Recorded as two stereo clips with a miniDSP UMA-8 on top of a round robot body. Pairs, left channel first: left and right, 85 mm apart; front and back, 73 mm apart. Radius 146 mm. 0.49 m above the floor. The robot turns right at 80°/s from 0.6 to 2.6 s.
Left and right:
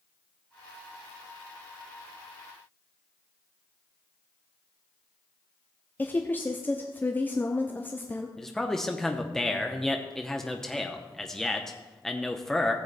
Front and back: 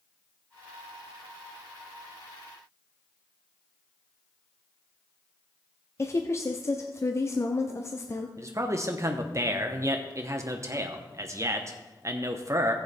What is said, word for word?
If you persisted through these moments of suspense, It is probably some kind of a bear, and yet it has no tail, as yet, and no fur.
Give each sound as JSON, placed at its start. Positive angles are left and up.
{"t": 6.0, "sound": "a woman speaking", "azimuth_deg": 30, "distance_m": 0.9}
{"t": 8.4, "sound": "a man speaking", "azimuth_deg": 175, "distance_m": 0.9}